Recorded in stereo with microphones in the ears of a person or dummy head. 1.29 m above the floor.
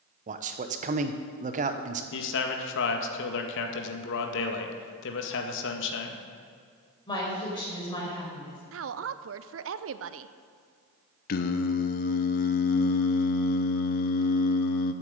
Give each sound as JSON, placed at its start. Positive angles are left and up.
{"t": 0.3, "sound": "a man speaking", "side_deg": -40, "distance_m": 0.8}
{"t": 2.1, "sound": "a man speaking", "side_deg": 70, "distance_m": 1.9}
{"t": 7.1, "sound": "a woman speaking", "side_deg": 20, "distance_m": 4.5}
{"t": 8.7, "sound": "a woman speaking", "side_deg": -65, "distance_m": 0.5}
{"t": 11.3, "sound": "singing", "side_deg": 45, "distance_m": 0.9}